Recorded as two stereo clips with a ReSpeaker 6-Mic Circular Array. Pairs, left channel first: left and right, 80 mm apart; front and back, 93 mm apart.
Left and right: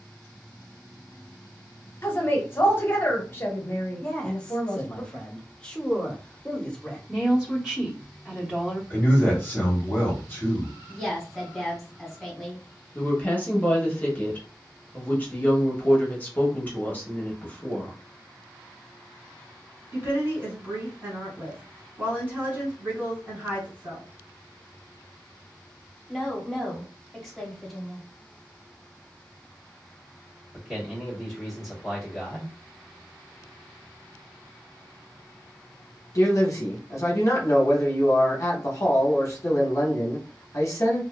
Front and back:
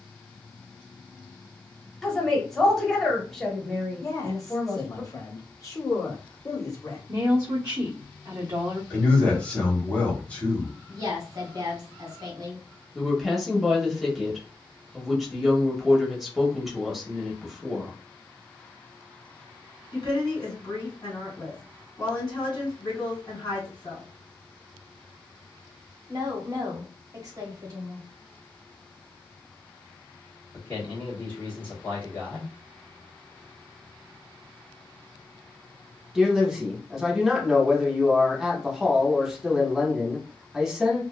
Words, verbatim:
"Housemates, all together!" shouted Mary. Yes, and the foremost said my friend. Sure, Lily's right. Nails were cheap, at a dollar. I knew that sound well, too. Yes, said Bevis, as faintly. We were passing by the thicket, of which the young reporter had spoken to us the minute before. Stupidity is brief and artless, while intelligence wriggles and hides itself. No, no, exclaimed Virginia. But can any of these reasons apply to God? Dear Livesey, as I do not know whether you are at the Hall or still in London, I send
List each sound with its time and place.
2.0 s a woman speaking: 80° left, 0.9 m
4.0 s a man speaking: 20° left, 1.0 m
7.1 s a woman speaking: 170° right, 0.9 m
8.9 s a man speaking: 60° left, 1.2 m
10.9 s a woman speaking: 175° left, 1.3 m
12.9 s a woman speaking: 95° left, 1.0 m
19.9 s a woman speaking: 40° right, 1.7 m
26.1 s a woman speaking: straight behind, 1.3 m
30.5 s a man speaking: 30° right, 1.2 m
36.1 s a man speaking: 100° left, 0.9 m